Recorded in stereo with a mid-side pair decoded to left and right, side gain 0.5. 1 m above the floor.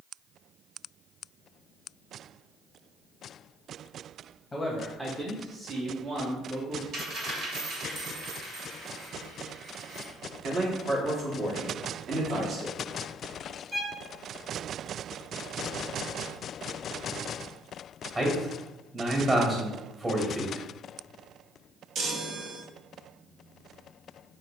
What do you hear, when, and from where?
4.5 s a man speaking: 20° left, 0.7 m; by 6.8 s 75° right, 1.6 m
6.9 s a dropped coin: 65° right, 1.7 m
10.4 s a man speaking: 55° right, 1.4 m
13.7 s a violin: 25° right, 1.0 m
18.1 s a man speaking: 25° right, 1.5 m
21.9 s a chime: 55° right, 0.6 m